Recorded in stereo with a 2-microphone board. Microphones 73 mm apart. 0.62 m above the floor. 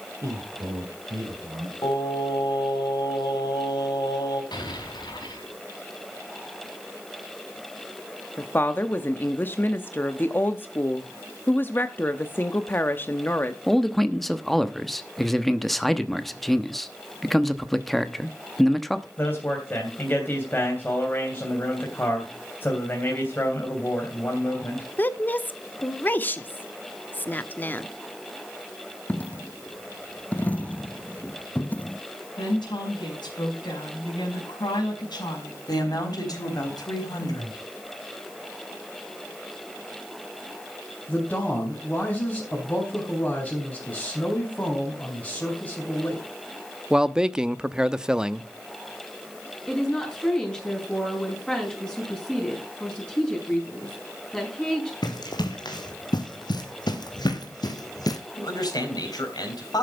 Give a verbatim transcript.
嗯，这个哦。Her father was an English minister of the old school, who was rector of a single parish in Norwich. Old acquaintance of Oliver's, exhibiting decided marks of genius, becomes a public character in the metropolis. Let us work then, and get these bags all arranged in the room to carve, so that they may be thrown overboard in one movement. Goodness gracious, snapped Nan. Then Tom Gates broke down and began to cry like a child. They amounted to about three hundred. The dawn rises above the horizon as the snowy foam on the surface of the lake. While baking, prepare the filling. It is not strange, therefore, when French was superseded, for strategic reasons, that Hage... to understand nature and to follow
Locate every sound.
0.2 s a man speaking: 50° right (ahead or behind), 2.5 m; by 1.7 s 80° right, 3 m
1.8 s singing: 75° left (ahead or behind), 4 m
4.5 s an explosion: 80° left, 5 m
8.4 s a woman speaking: 30° left (ahead or behind), 0.9 m
13.7 s a man speaking: centre (ahead or behind), 0.9 m
19.2 s a man speaking: 30° left (ahead or behind), 3 m
25.0 s a woman speaking: 25° left (ahead or behind), 1.1 m
29.1 s a dropped coin: 20° left (ahead or behind), 0.9 m
32.4 s a woman speaking: 80° left, 5 m
35.7 s a woman speaking: 60° left (ahead or behind), 5 m
41.1 s a man speaking: 20° left (ahead or behind), 4 m
46.9 s a man speaking: 10° right (ahead or behind), 0.6 m
49.7 s a woman speaking: 15° left (ahead or behind), 4.5 m
55.0 s running footsteps: 70° left (ahead or behind), 2.5 m; by 58.2 s 60° left (ahead or behind), 2 m
58.4 s a man speaking: 65° left (ahead or behind), 4 m